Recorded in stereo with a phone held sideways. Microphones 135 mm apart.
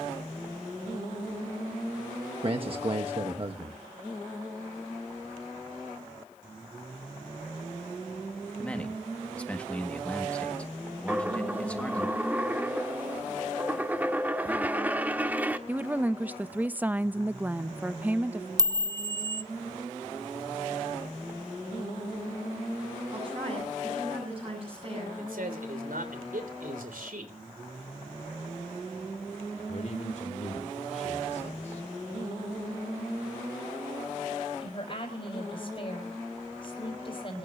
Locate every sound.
2.4 s a man speaking: 40° right (ahead or behind), 1.2 m
8.6 s a man speaking: 10° left (ahead or behind), 1.8 m
11.1 s a dropped coin: 10° right (ahead or behind), 1.0 m
15.7 s a woman speaking: 15° right (ahead or behind), 0.7 m
18.6 s a chime: 25° right (ahead or behind), 0.6 m
23.1 s a woman speaking: 40° right (ahead or behind), 8 m
25.2 s a man speaking: 80° right, 3 m
29.7 s a man speaking: 55° left (ahead or behind), 3 m
34.6 s a woman speaking: 40° left (ahead or behind), 6 m